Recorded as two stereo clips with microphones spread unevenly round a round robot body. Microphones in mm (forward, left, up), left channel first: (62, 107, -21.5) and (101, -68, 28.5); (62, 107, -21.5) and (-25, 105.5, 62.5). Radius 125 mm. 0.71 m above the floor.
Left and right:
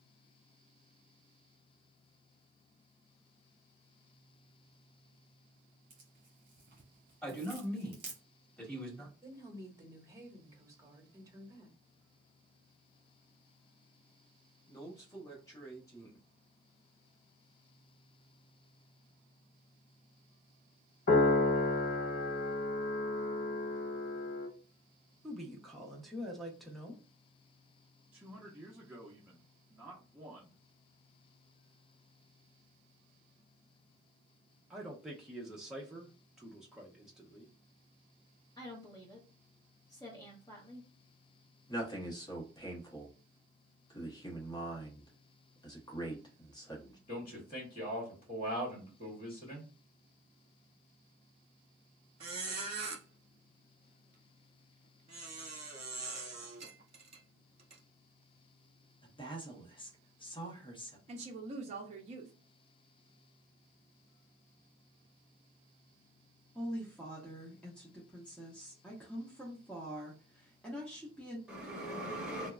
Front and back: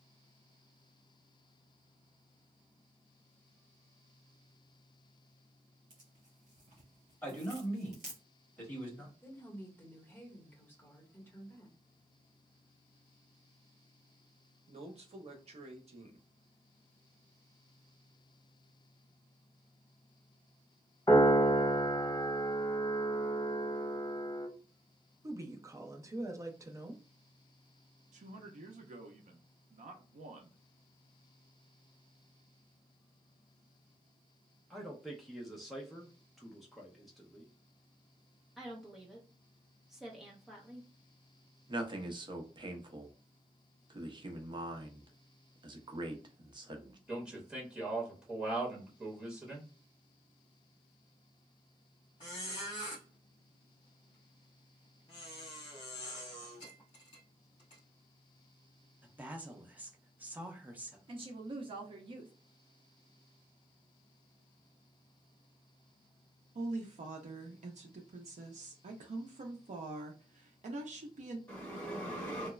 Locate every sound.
5.9 s tearing paper: 130° right, 1.2 m
7.2 s a man speaking: 30° left, 1.5 m
9.2 s a woman speaking: 5° left, 1.2 m
14.7 s a man speaking: 130° left, 0.9 m
21.1 s a piano: 70° left, 1.1 m
25.2 s a woman speaking: 50° left, 0.7 m
28.1 s a man speaking: straight behind, 0.5 m
34.7 s a man speaking: 25° left, 0.6 m
38.6 s a woman speaking: 50° left, 0.8 m
41.7 s a man speaking: 95° left, 0.8 m
47.1 s a man speaking: 60° left, 1.2 m
52.2 s a squeak: 100° right, 0.8 m
59.0 s a woman speaking: 65° left, 0.9 m
61.1 s a woman speaking: 90° right, 0.5 m
66.5 s a woman speaking: 150° left, 0.5 m
71.5 s a bell: 20° left, 1.3 m